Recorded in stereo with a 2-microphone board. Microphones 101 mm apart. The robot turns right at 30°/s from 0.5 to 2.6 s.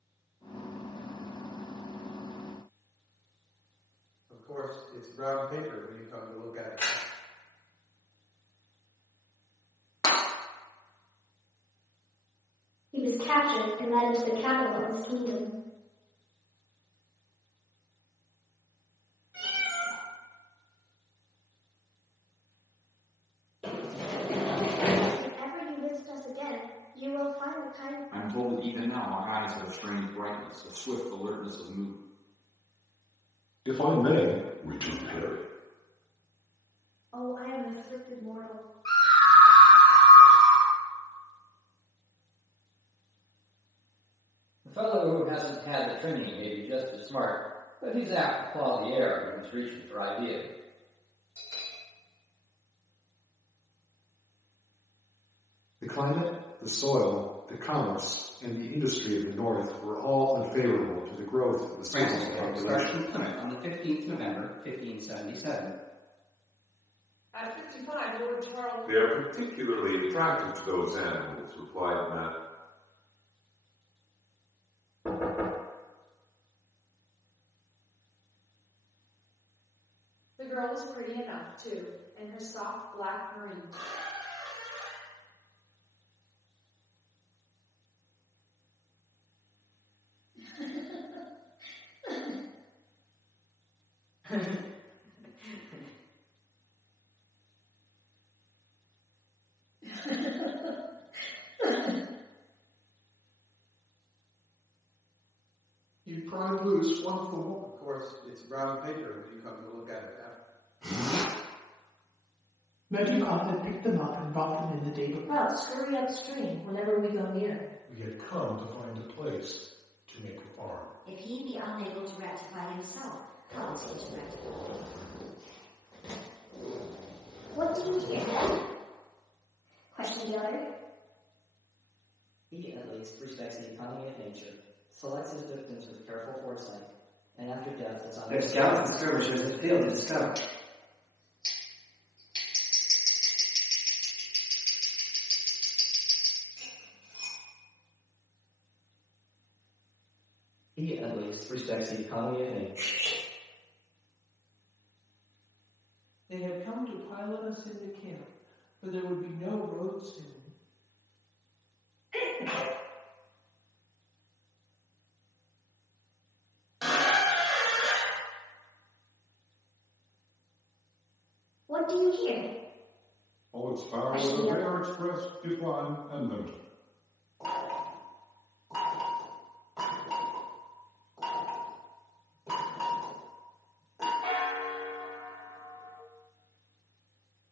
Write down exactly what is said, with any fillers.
Of course, it's brown paper when you come to look at it. He was captured and led into the capital of his kingdom. Whenever you visit us again, you will find the kind of... I'm told even now our eyes have strange brightness, a swift alertness of mood. If I may, returned Harry. Oh, I am a afflicted mortal. The fellow who hasn't had the training may be just as smart, but he's apt to claw the air when he's reaching for ideas. The climate, the soil, the commerce, and the industry of the North were all unfavorable to the growth of the Francis starts in Plymouth on the fifteenth of November, fifteen seventy-seven. At fifty-five, Lord Charles... They are particularly attracted to those animals, replied Matt. The girl is pretty enough, too, in her soft black marine. You pry loose one for one. Of course, it's brown paper when you come to look at it now. Magic Arthur picked them up and brought them in the day before. Well, scurry upstream whenever we go near. We had come to find a place to make a farm. If he be unable to rectify himself, how is he to rectify? What do you hear? Questioned the other. He, at least, respects the economy of nature, selects his victims with careful foresight, and after death is on... Their scouts and skirmishers have failed to discover. He, at least, respects the economy of nature. They have come to pilot us into camp, but there would be no road soon. What do you hear? Oh, it's far as the Air Express, Define, and Note.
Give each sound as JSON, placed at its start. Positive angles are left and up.
{"t": 4.3, "sound": "a man speaking", "side_deg": 30, "distance_m": 1.6}
{"t": 6.8, "sound": "a camera shutter", "side_deg": 20, "distance_m": 1.3}
{"t": 10.0, "sound": "breaking glass", "side_deg": 35, "distance_m": 0.7}
{"t": 12.9, "sound": "a woman speaking", "side_deg": -30, "distance_m": 1.0}
{"t": 19.3, "sound": "a cat meowing", "side_deg": -20, "distance_m": 1.3}
{"t": 23.6, "sound": "running footsteps", "side_deg": 5, "distance_m": 1.9}
{"t": 25.2, "sound": "a woman speaking", "side_deg": -40, "distance_m": 0.5}
{"t": 28.1, "sound": "a man speaking", "side_deg": -25, "distance_m": 1.4}
{"t": 33.6, "sound": "a man speaking", "side_deg": 55, "distance_m": 0.6}
{"t": 37.1, "sound": "a woman speaking", "side_deg": 25, "distance_m": 1.3}
{"t": 38.9, "sound": "a scream", "side_deg": 45, "distance_m": 1.1}
{"t": 44.6, "sound": "a man speaking", "side_deg": -35, "distance_m": 0.5}
{"t": 51.4, "sound": "a bell", "side_deg": 30, "distance_m": 1.9}
{"t": 55.8, "sound": "a man speaking", "side_deg": 30, "distance_m": 0.6}
{"t": 61.9, "sound": "a man speaking", "side_deg": -5, "distance_m": 1.4}
{"t": 67.3, "sound": "a woman speaking", "side_deg": 25, "distance_m": 1.5}
{"t": 68.9, "sound": "a man speaking", "side_deg": -35, "distance_m": 0.9}
{"t": 75.0, "sound": "knocking", "side_deg": -20, "distance_m": 1.7}
{"t": 80.4, "sound": "a woman speaking", "side_deg": 35, "distance_m": 1.0}
{"t": 83.7, "sound": "a squeak", "side_deg": -40, "distance_m": 0.6}
{"t": 90.3, "sound": "a giggle", "side_deg": 40, "distance_m": 0.9}
{"t": 94.2, "sound": "laughter", "side_deg": 10, "distance_m": 1.4}
{"t": 99.8, "sound": "a giggle", "side_deg": 35, "distance_m": 0.9}
{"t": 106.1, "sound": "a woman speaking", "side_deg": -60, "distance_m": 0.8}
{"t": 107.6, "sound": "a man speaking", "side_deg": -40, "distance_m": 0.7}
{"t": 110.8, "sound": "a zipper", "side_deg": -5, "distance_m": 1.6}
{"t": 112.9, "sound": "a woman speaking", "side_deg": -10, "distance_m": 1.3}
{"t": 115.3, "sound": "a woman speaking", "side_deg": 40, "distance_m": 1.0}
{"t": 117.9, "sound": "a man speaking", "side_deg": 75, "distance_m": 0.7}
{"t": 121.0, "sound": "a woman speaking", "side_deg": -10, "distance_m": 1.9}
{"t": 123.5, "sound": "a zipper", "side_deg": 45, "distance_m": 0.8}
{"t": 127.5, "sound": "a woman speaking", "side_deg": 35, "distance_m": 0.7}
{"t": 132.5, "sound": "a man speaking", "side_deg": -20, "distance_m": 1.5}
{"t": 138.3, "sound": "a man speaking", "side_deg": -20, "distance_m": 1.5}
{"t": 140.3, "sound": "scissors", "side_deg": 45, "distance_m": 1.3}
{"t": 146.6, "sound": "cutlery clinking", "side_deg": -50, "distance_m": 1.0}
{"t": 150.8, "sound": "a man speaking", "side_deg": 10, "distance_m": 1.6}
{"t": 152.8, "sound": "cutlery clinking", "side_deg": -25, "distance_m": 0.7}
{"t": 156.3, "sound": "a woman speaking", "side_deg": 80, "distance_m": 0.8}
{"t": 162.1, "sound": "a sneeze", "side_deg": -10, "distance_m": 0.5}
{"t": 166.8, "sound": "a squeak", "side_deg": 0, "distance_m": 0.6}
{"t": 171.7, "sound": "a woman speaking", "side_deg": 50, "distance_m": 0.9}
{"t": 173.5, "sound": "a man speaking", "side_deg": -10, "distance_m": 0.9}
{"t": 177.4, "sound": "knocking", "side_deg": -5, "distance_m": 1.8}
{"t": 184.2, "sound": "a bell", "side_deg": -55, "distance_m": 0.5}